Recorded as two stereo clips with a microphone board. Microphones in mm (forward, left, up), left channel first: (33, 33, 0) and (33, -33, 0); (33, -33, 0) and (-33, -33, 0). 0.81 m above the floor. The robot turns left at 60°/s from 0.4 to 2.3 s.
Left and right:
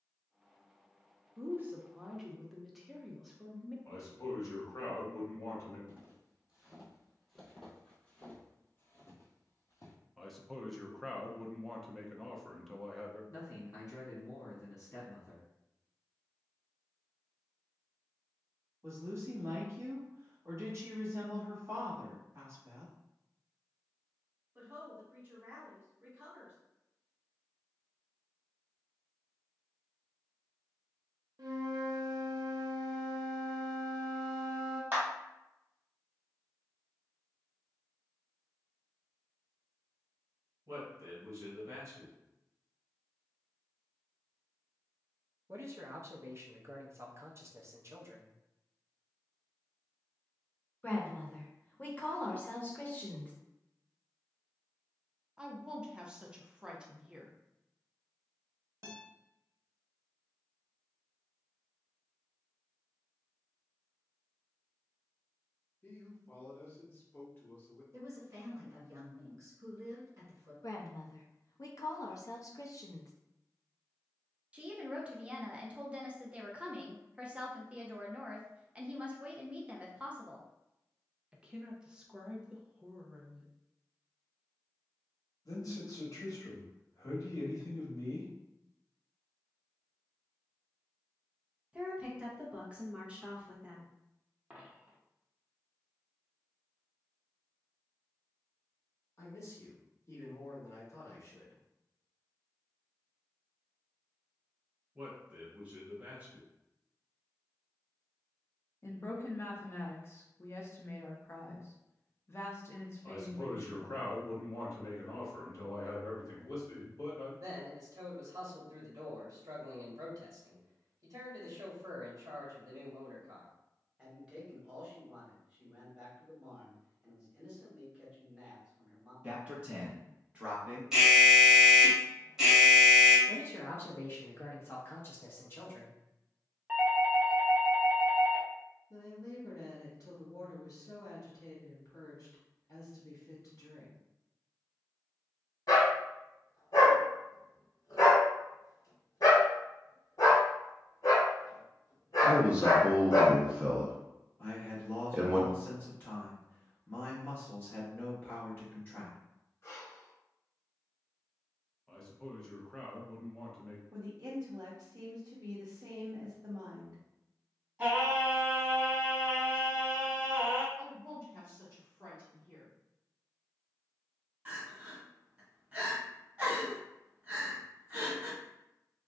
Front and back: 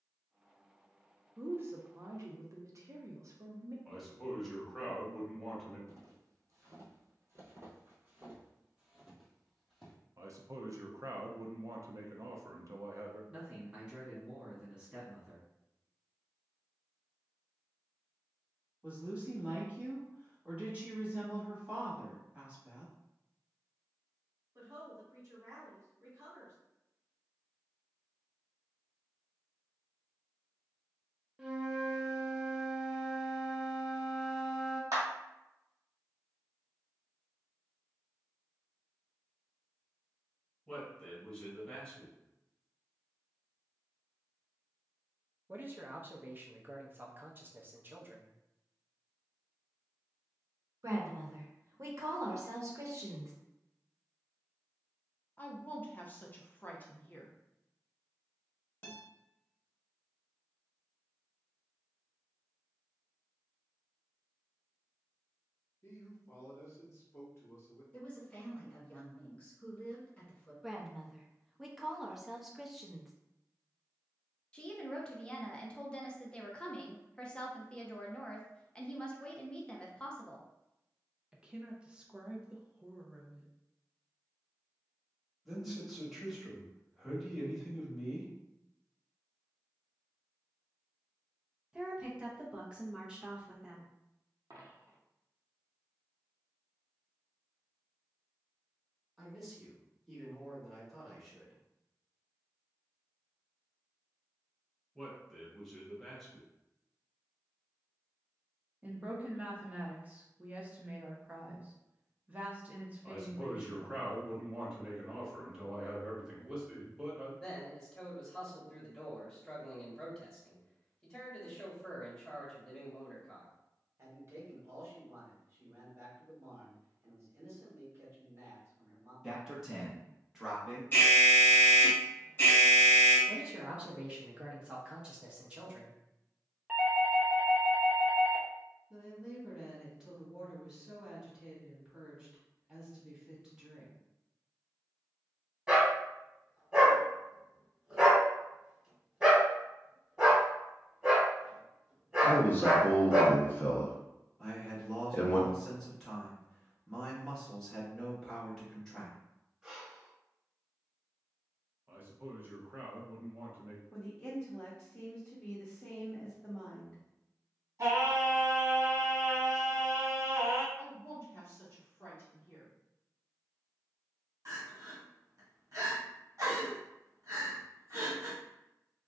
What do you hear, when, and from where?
1.4 s a woman speaking: 125° right, 0.7 m; by 3.8 s straight behind, 0.7 m
3.9 s a man speaking: 85° left, 1.0 m
5.9 s footsteps: 155° right, 1.5 m; by 9.9 s 80° left, 1.3 m
10.2 s a man speaking: 175° left, 0.5 m
13.3 s a man speaking: 105° left, 1.6 m
18.8 s a woman speaking: 120° right, 1.3 m
24.6 s a woman speaking: 145° right, 1.4 m
31.4 s a flute: 100° right, 0.5 m
34.9 s a clap: 145° right, 1.3 m
40.7 s a man speaking: 75° right, 1.5 m
45.5 s a man speaking: 125° right, 0.6 m
50.8 s a woman speaking: 150° left, 0.8 m
55.4 s a woman speaking: 30° right, 0.5 m
58.8 s a guitar: 65° right, 1.0 m
65.8 s a man speaking: 25° left, 0.9 m
67.9 s a woman speaking: 70° right, 1.5 m
70.6 s a woman speaking: 90° left, 0.6 m
74.5 s a woman speaking: 50° right, 0.6 m
81.3 s a woman speaking: 135° right, 0.5 m
85.5 s a man speaking: 90° left, 1.1 m
91.7 s a woman speaking: 130° right, 0.7 m
94.5 s a dropped coin: 165° right, 0.8 m
99.2 s a man speaking: 90° left, 1.1 m
105.0 s a man speaking: 80° right, 0.7 m
108.8 s a woman speaking: 120° left, 0.7 m
113.0 s a man speaking: 100° left, 1.3 m
117.4 s a man speaking: 80° right, 1.2 m
124.0 s a man speaking: 160° right, 1.4 m
129.2 s a man speaking: 110° right, 1.0 m
130.9 s an alarm: 15° right, 1.3 m
133.3 s a man speaking: 115° left, 0.7 m
136.7 s a doorbell: 135° right, 0.8 m
138.9 s a woman speaking: 105° left, 1.4 m
145.7 s a dog barking: 105° left, 1.3 m
152.2 s a man speaking: 30° right, 0.5 m
154.4 s a man speaking: 75° left, 1.0 m
159.6 s breathing: 105° left, 0.8 m
161.9 s a man speaking: 160° left, 0.8 m
163.9 s a woman speaking: 75° right, 0.8 m
167.8 s singing: 155° right, 1.5 m
170.8 s a woman speaking: 40° left, 1.1 m
174.4 s crying: 155° right, 1.5 m